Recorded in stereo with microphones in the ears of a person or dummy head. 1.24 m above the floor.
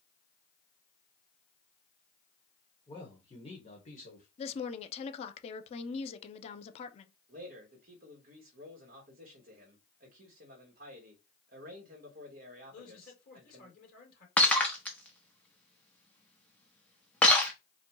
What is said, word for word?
Well, you need not be so... This morning at ten o'clock they were playing music in Madame's apartment. Later, the people of Greece rose in opposition to him, accused him of impiety, arraigned him before the Areopagus... Those who set forth this argument are entirely...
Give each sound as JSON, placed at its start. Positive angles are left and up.
{"t": 2.9, "sound": "a man speaking", "side_deg": 20, "distance_m": 1.2}
{"t": 4.4, "sound": "a woman speaking", "side_deg": 35, "distance_m": 0.7}
{"t": 7.3, "sound": "a man speaking", "side_deg": -40, "distance_m": 1.5}
{"t": 12.7, "sound": "a man speaking", "side_deg": 50, "distance_m": 2.5}
{"t": 14.4, "sound": "breaking glass", "side_deg": 15, "distance_m": 0.9}